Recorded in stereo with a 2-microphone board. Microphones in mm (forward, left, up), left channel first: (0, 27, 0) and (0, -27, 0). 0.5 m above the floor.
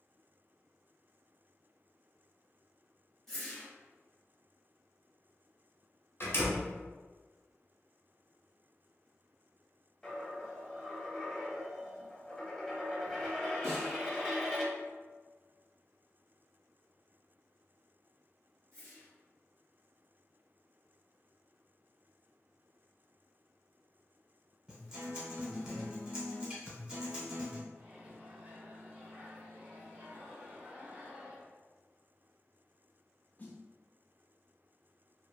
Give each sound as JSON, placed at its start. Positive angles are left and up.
{"t": 3.3, "sound": "a whoosh", "side_deg": 10, "distance_m": 1.2}
{"t": 6.2, "sound": "a door slam", "side_deg": 50, "distance_m": 0.9}
{"t": 10.0, "sound": "a dropped coin", "side_deg": 5, "distance_m": 0.9}
{"t": 13.6, "sound": "a snare drum", "side_deg": -70, "distance_m": 1.8}
{"t": 18.7, "sound": "a whoosh", "side_deg": -65, "distance_m": 1.9}
{"t": 24.7, "sound": "a guitar", "side_deg": -25, "distance_m": 1.1}
{"t": 27.7, "sound": "a microwave", "side_deg": -30, "distance_m": 0.7}
{"t": 33.4, "sound": "a snare drum", "side_deg": 35, "distance_m": 0.5}